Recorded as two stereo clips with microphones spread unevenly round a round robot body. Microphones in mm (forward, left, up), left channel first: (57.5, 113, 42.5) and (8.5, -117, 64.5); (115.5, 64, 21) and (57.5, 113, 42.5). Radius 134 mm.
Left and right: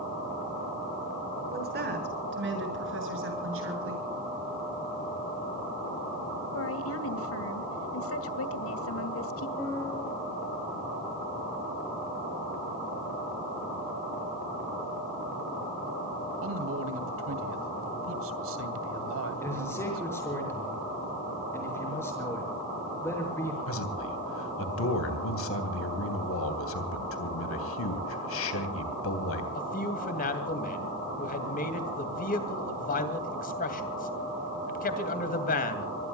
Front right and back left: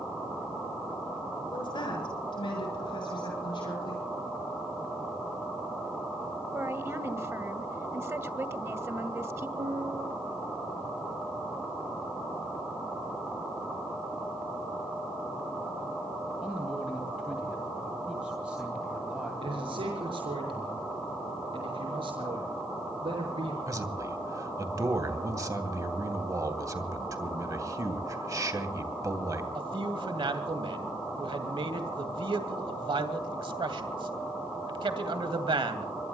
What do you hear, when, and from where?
1.5 s a woman speaking: 50° right, 7 m; by 4.1 s 75° right, 8.5 m
6.5 s a woman speaking: 80° left, 2 m
9.6 s a piano: 170° left, 5.5 m
16.4 s a man speaking: 130° right, 2.5 m
19.4 s a man speaking: 160° left, 6.5 m
23.7 s a man speaking: 95° left, 3 m
29.6 s a man speaking: 130° left, 2.5 m